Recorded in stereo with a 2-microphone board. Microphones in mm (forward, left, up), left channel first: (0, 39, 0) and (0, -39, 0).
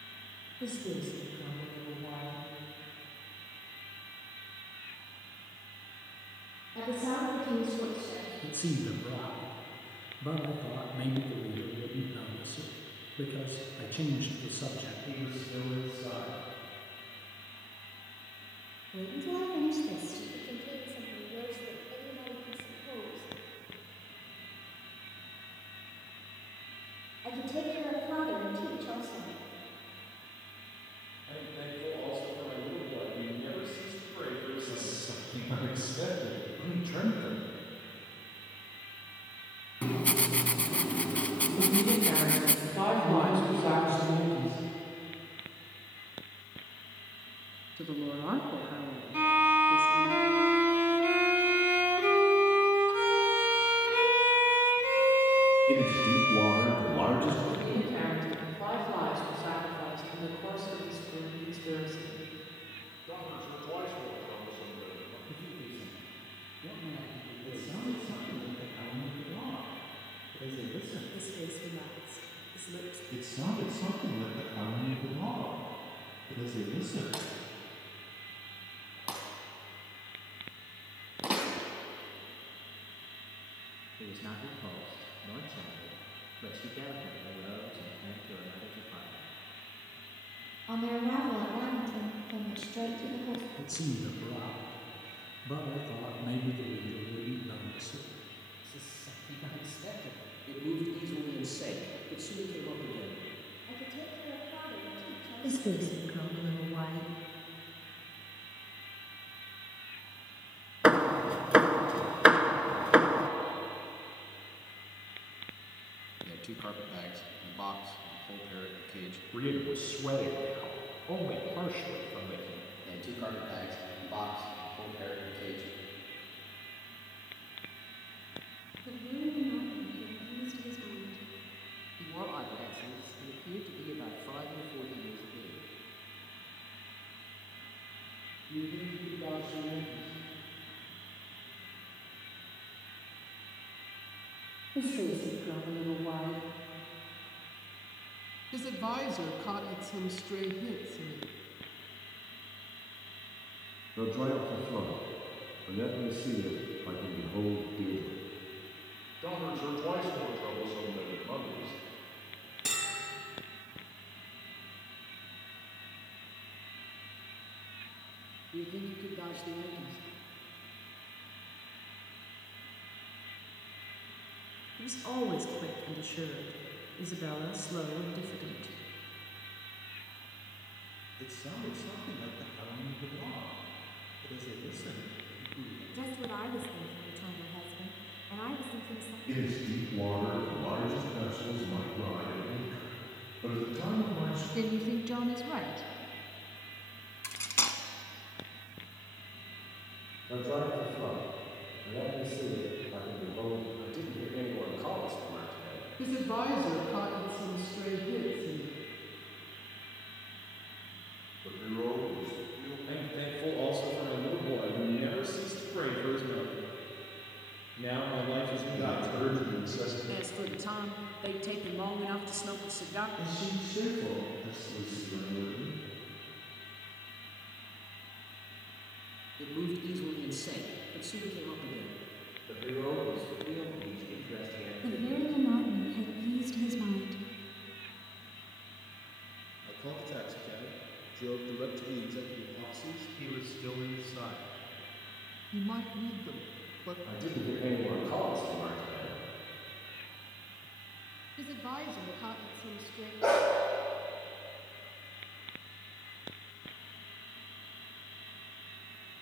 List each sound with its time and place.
0.6 s a woman speaking: 65° left (ahead or behind), 4 m
6.8 s a woman speaking: 65° left (ahead or behind), 4 m
8.4 s a man speaking: 25° left (ahead or behind), 2 m
15.1 s a man speaking: 30° left (ahead or behind), 4.5 m
18.9 s a woman speaking: 40° left (ahead or behind), 3.5 m
20.3 s a woman speaking: 5° right (ahead or behind), 3.5 m
27.2 s a woman speaking: 5° right (ahead or behind), 6 m
31.3 s a man speaking: 65° left (ahead or behind), 6 m
34.6 s a man speaking: 75° left (ahead or behind), 5 m
39.8 s writing: 20° left (ahead or behind), 0.6 m
41.6 s a woman speaking: 25° left (ahead or behind), 5 m
43.0 s a man speaking: 25° left (ahead or behind), 5.5 m
47.8 s a woman speaking: 25° right (ahead or behind), 1.3 m
49.1 s a violin: 25° right (ahead or behind), 0.9 m
55.7 s a man speaking: 25° left (ahead or behind), 5 m
57.5 s a woman speaking: 50° left (ahead or behind), 7 m
63.1 s a man speaking: 75° left (ahead or behind), 4 m
65.3 s a man speaking: 25° left (ahead or behind), 3 m
67.4 s a man speaking: 30° left (ahead or behind), 2.5 m
71.1 s a woman speaking: 25° left (ahead or behind), 2.5 m
73.1 s a man speaking: 10° right (ahead or behind), 3 m
77.1 s a drawer: 15° right (ahead or behind), 3 m
84.0 s a man speaking: 20° right (ahead or behind), 1.4 m
90.7 s a woman speaking: 10° left (ahead or behind), 4.5 m
93.6 s a man speaking: 45° left (ahead or behind), 2 m
98.6 s a man speaking: 65° left (ahead or behind), 3 m
100.5 s a man speaking: centre (ahead or behind), 3.5 m
103.7 s a woman speaking: 45° left (ahead or behind), 3 m
105.4 s a woman speaking: 15° left (ahead or behind), 2 m
110.8 s hammering: 10° right (ahead or behind), 0.6 m
116.2 s a man speaking: 5° left (ahead or behind), 1.1 m
119.3 s a man speaking: 20° left (ahead or behind), 1.6 m
122.8 s a man speaking: centre (ahead or behind), 6.5 m
128.8 s a woman speaking: 15° right (ahead or behind), 2 m
132.0 s a woman speaking: 20° right (ahead or behind), 1.1 m
138.5 s a man speaking: 50° left (ahead or behind), 5.5 m
144.8 s a woman speaking: 15° left (ahead or behind), 5 m
148.5 s a woman speaking: centre (ahead or behind), 1.1 m
154.0 s a man speaking: 15° right (ahead or behind), 1.6 m
159.2 s a man speaking: 10° right (ahead or behind), 5 m
162.7 s a bell: 5° right (ahead or behind), 2.5 m
168.5 s a man speaking: 15° right (ahead or behind), 1.6 m
174.8 s a woman speaking: 30° left (ahead or behind), 1.8 m
181.2 s a man speaking: 40° left (ahead or behind), 3 m
185.9 s a woman speaking: 25° left (ahead or behind), 1.4 m
189.3 s a man speaking: 5° left (ahead or behind), 5 m
194.5 s a woman speaking: 10° right (ahead or behind), 1.5 m
197.2 s cutlery clinking: 35° left (ahead or behind), 0.7 m
200.3 s a man speaking: 15° left (ahead or behind), 5.5 m
203.8 s a man speaking: 5° left (ahead or behind), 5 m
206.0 s a woman speaking: 20° left (ahead or behind), 1.7 m
211.4 s a man speaking: 5° left (ahead or behind), 4.5 m
212.9 s a man speaking: 60° left (ahead or behind), 3 m
218.8 s a man speaking: 55° left (ahead or behind), 6.5 m
220.1 s a woman speaking: 35° right (ahead or behind), 1.4 m
223.2 s a man speaking: 55° left (ahead or behind), 3 m
229.4 s a man speaking: centre (ahead or behind), 2 m
232.5 s a man speaking: 5° left (ahead or behind), 3.5 m
234.8 s a woman speaking: centre (ahead or behind), 1.5 m
239.7 s a man speaking: 50° left (ahead or behind), 2 m
243.2 s a man speaking: 15° left (ahead or behind), 1.7 m
245.5 s a woman speaking: 10° right (ahead or behind), 1.3 m
247.1 s a man speaking: 60° left (ahead or behind), 4 m
251.4 s a woman speaking: 15° right (ahead or behind), 1.3 m
253.2 s a dog barking: 10° left (ahead or behind), 7 m